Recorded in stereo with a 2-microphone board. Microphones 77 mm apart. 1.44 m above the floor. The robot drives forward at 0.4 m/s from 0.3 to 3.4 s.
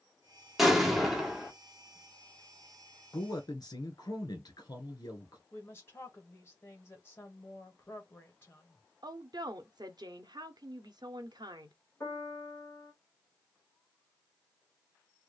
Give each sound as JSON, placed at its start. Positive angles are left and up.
{"t": 0.6, "sound": "an explosion", "side_deg": 0, "distance_m": 1.0}
{"t": 3.1, "sound": "a man speaking", "side_deg": 60, "distance_m": 1.2}
{"t": 5.5, "sound": "a woman speaking", "side_deg": 30, "distance_m": 1.2}
{"t": 9.0, "sound": "a woman speaking", "side_deg": -60, "distance_m": 0.7}
{"t": 12.0, "sound": "a piano", "side_deg": 20, "distance_m": 1.9}